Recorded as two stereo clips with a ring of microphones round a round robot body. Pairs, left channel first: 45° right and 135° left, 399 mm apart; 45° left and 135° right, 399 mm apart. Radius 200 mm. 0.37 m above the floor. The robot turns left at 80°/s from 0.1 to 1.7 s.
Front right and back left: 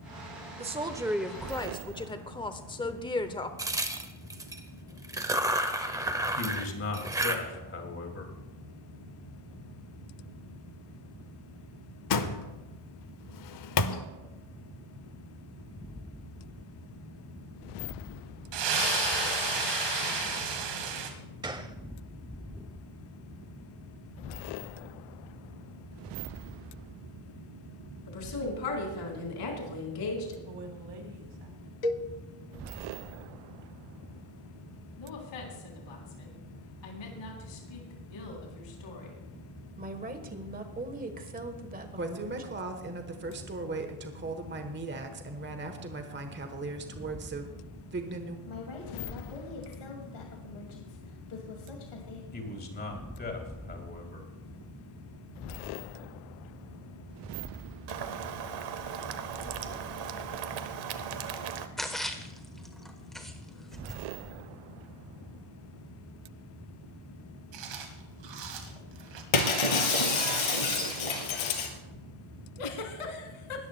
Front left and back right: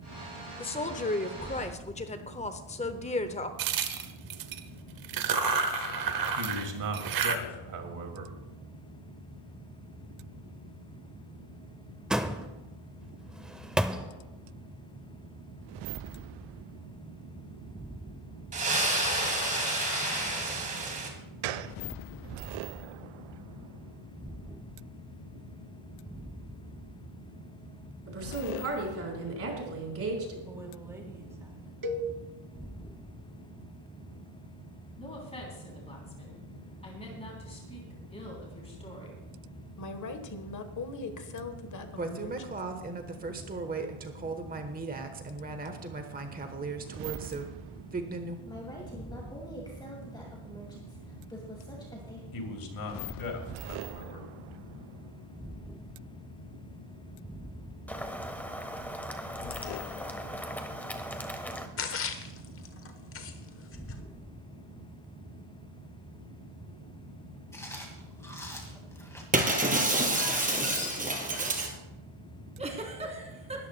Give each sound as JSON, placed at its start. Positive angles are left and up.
{"t": 0.6, "sound": "a woman speaking", "azimuth_deg": 100, "distance_m": 0.8}
{"t": 3.6, "sound": "a crack", "azimuth_deg": -145, "distance_m": 0.9}
{"t": 6.4, "sound": "a man speaking", "azimuth_deg": -100, "distance_m": 2.0}
{"t": 12.1, "sound": "a door slam", "azimuth_deg": -45, "distance_m": 0.6}
{"t": 18.5, "sound": "a splash", "azimuth_deg": 155, "distance_m": 2.0}
{"t": 21.4, "sound": "a gunshot", "azimuth_deg": -145, "distance_m": 0.7}
{"t": 28.1, "sound": "a woman speaking", "azimuth_deg": -80, "distance_m": 4.0}
{"t": 30.4, "sound": "a woman speaking", "azimuth_deg": 140, "distance_m": 3.0}
{"t": 31.8, "sound": "a cowbell", "azimuth_deg": -70, "distance_m": 0.9}
{"t": 35.0, "sound": "a woman speaking", "azimuth_deg": -30, "distance_m": 3.0}
{"t": 39.8, "sound": "a woman speaking", "azimuth_deg": 70, "distance_m": 1.4}
{"t": 42.0, "sound": "a woman speaking", "azimuth_deg": 175, "distance_m": 1.2}
{"t": 48.5, "sound": "a woman speaking", "azimuth_deg": -35, "distance_m": 2.5}
{"t": 52.3, "sound": "a man speaking", "azimuth_deg": 20, "distance_m": 2.5}
{"t": 57.9, "sound": "boiling", "azimuth_deg": 130, "distance_m": 1.0}
{"t": 61.8, "sound": "a splash", "azimuth_deg": 45, "distance_m": 1.1}
{"t": 67.5, "sound": "chewing", "azimuth_deg": 130, "distance_m": 2.0}
{"t": 69.3, "sound": "breaking glass", "azimuth_deg": -65, "distance_m": 2.0}
{"t": 72.6, "sound": "a giggle", "azimuth_deg": -60, "distance_m": 1.7}